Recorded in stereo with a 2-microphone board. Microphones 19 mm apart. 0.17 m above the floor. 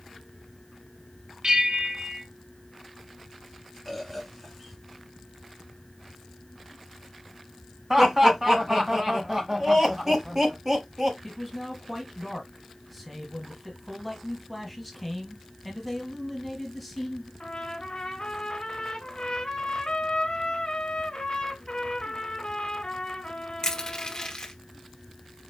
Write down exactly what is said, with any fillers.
It was now quite dark, save when the fitful lightning flashes came, and they illuminated the scene.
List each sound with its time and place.
1.4 s a bell: 40° right (ahead or behind), 0.6 m
3.9 s a bird: 5° right (ahead or behind), 1.5 m
7.9 s laughter: 20° right (ahead or behind), 1.2 m
11.2 s a man speaking: 5° left (ahead or behind), 1.2 m
17.4 s a trumpet: 50° left (ahead or behind), 1.0 m
23.6 s crushing: 40° left (ahead or behind), 1.1 m